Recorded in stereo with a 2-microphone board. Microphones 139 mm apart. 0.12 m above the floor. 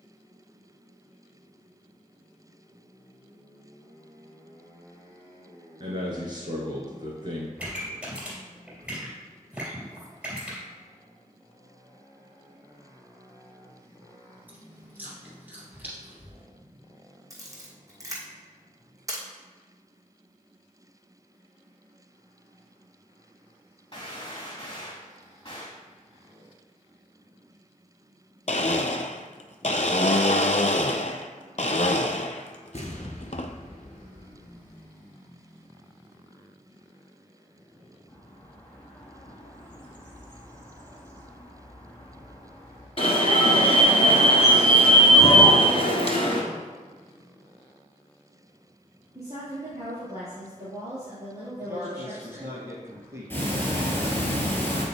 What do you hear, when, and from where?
5.8 s a man speaking: 35° right (ahead or behind), 1.3 m
7.6 s a pop: 10° right (ahead or behind), 3 m
14.5 s chewing: 15° right (ahead or behind), 2.5 m
17.3 s a camera shutter: 25° right (ahead or behind), 2 m
23.9 s a gunshot: 35° left (ahead or behind), 2.5 m
28.5 s a blender: 55° left (ahead or behind), 0.6 m
32.7 s an explosion: 50° left (ahead or behind), 1.3 m
38.1 s a bird: 15° left (ahead or behind), 2 m
43.0 s an alarm: 45° left (ahead or behind), 1.3 m
49.1 s a woman speaking: 20° right (ahead or behind), 3 m
51.6 s a man speaking: 15° right (ahead or behind), 2.5 m
53.3 s ticking: 15° left (ahead or behind), 2 m